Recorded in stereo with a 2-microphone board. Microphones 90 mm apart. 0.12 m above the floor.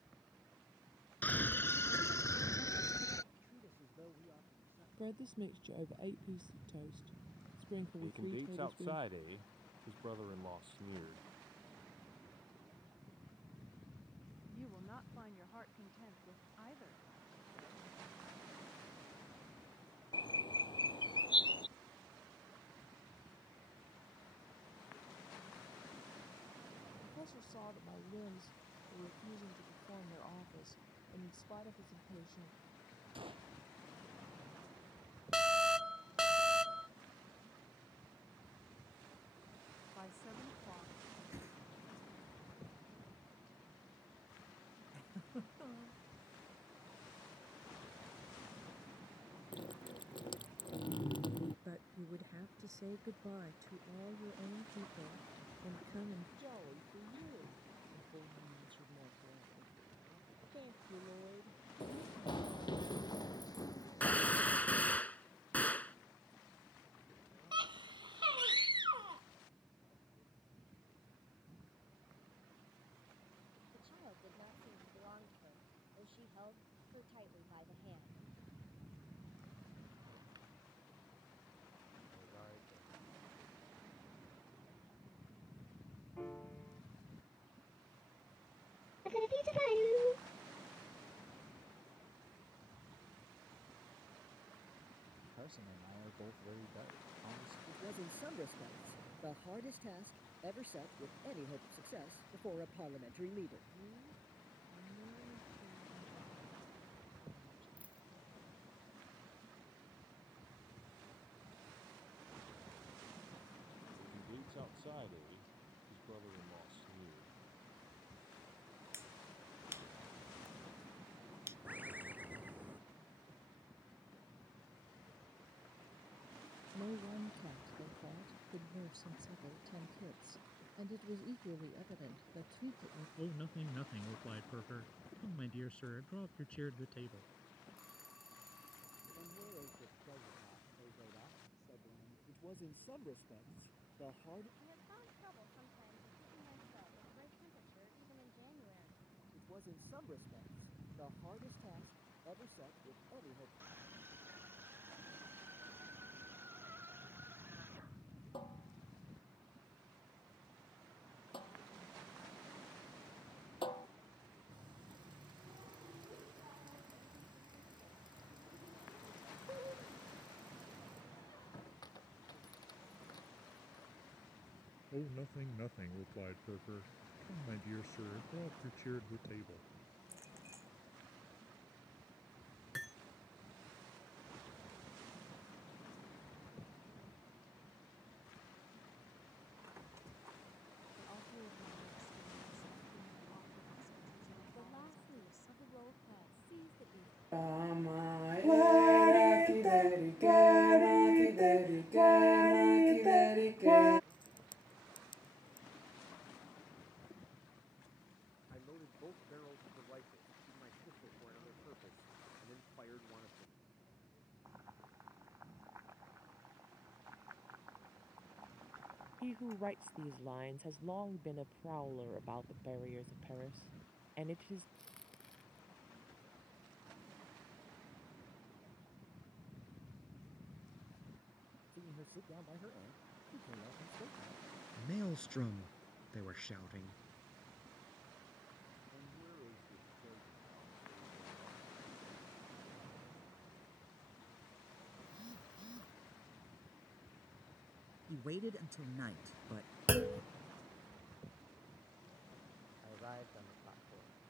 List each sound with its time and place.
1.2 s a scream: 20° left (ahead or behind); by 3.2 s 40° left (ahead or behind)
3.3 s a man speaking: 25° right (ahead or behind)
5.0 s a woman speaking: 60° right (ahead or behind)
8.0 s a man speaking: 70° right (ahead or behind)
14.5 s a woman speaking: 10° left (ahead or behind)
20.1 s a bird: 60° left (ahead or behind)
26.9 s a woman speaking: 55° left (ahead or behind)
33.1 s a gunshot: 75° right (ahead or behind)
35.3 s an alarm: 10° right (ahead or behind)
40.0 s a woman speaking: centre (ahead or behind)
41.3 s a whoosh: 35° right (ahead or behind)
44.9 s a giggle: 5° right (ahead or behind)
49.5 s dripping: 65° left (ahead or behind)
51.6 s a woman speaking: 40° right (ahead or behind)
56.4 s a woman speaking: 65° right (ahead or behind)
61.8 s running footsteps: 65° left (ahead or behind); by 65.0 s 30° left (ahead or behind)
64.0 s a gunshot: 20° left (ahead or behind)
67.5 s a scream: 65° right (ahead or behind)
73.7 s a woman speaking: 85° right
79.8 s a drawer: 45° right (ahead or behind)
82.1 s a man speaking: 35° left (ahead or behind)
86.2 s a piano: 20° left (ahead or behind)
89.0 s singing: 10° left (ahead or behind)
95.3 s a man speaking: 75° right (ahead or behind)
97.7 s a man speaking: 20° right (ahead or behind)
103.7 s a woman speaking: 70° right (ahead or behind)
107.8 s a dropped coin: 15° right (ahead or behind)
113.9 s a man speaking: 65° right (ahead or behind)
118.9 s a finger snap: 30° right (ahead or behind)
121.7 s a bird: 20° right (ahead or behind)
126.7 s a woman speaking: 55° right (ahead or behind)
133.2 s a man speaking: 10° left (ahead or behind)
137.8 s a phone ringing: 5° right (ahead or behind)
139.2 s a man speaking: 40° left (ahead or behind)
142.3 s a man speaking: 20° left (ahead or behind)
144.6 s a woman speaking: 40° right (ahead or behind)
149.3 s a man speaking: 25° right (ahead or behind)
153.6 s a scream: 25° right (ahead or behind)
158.3 s a cupboard door: 70° left (ahead or behind)
164.5 s a running tap: 60° right (ahead or behind)
171.1 s a squeak: 50° left (ahead or behind)
174.9 s a man speaking: 35° left (ahead or behind)
180.1 s a clink: 30° right (ahead or behind)
182.8 s cutlery clinking: 5° right (ahead or behind)
189.6 s a squeak: 30° right (ahead or behind)
191.0 s a woman speaking: 35° left (ahead or behind)
194.5 s a woman speaking: 60° left (ahead or behind)
197.3 s singing: 35° right (ahead or behind)
204.1 s a crack: 65° left (ahead or behind)
208.5 s a man speaking: 30° left (ahead or behind)
214.4 s boiling: 30° right (ahead or behind)
219.2 s a woman speaking: 15° right (ahead or behind)
224.8 s a crack: 5° left (ahead or behind)
231.7 s a man speaking: 20° right (ahead or behind)
234.8 s a man speaking: 10° left (ahead or behind)
238.9 s a man speaking: 55° right (ahead or behind)
245.0 s a phone buzzing: 65° right (ahead or behind)
248.1 s a man speaking: 35° right (ahead or behind)
249.9 s a clunk: 20° right (ahead or behind)
252.8 s a man speaking: 40° right (ahead or behind)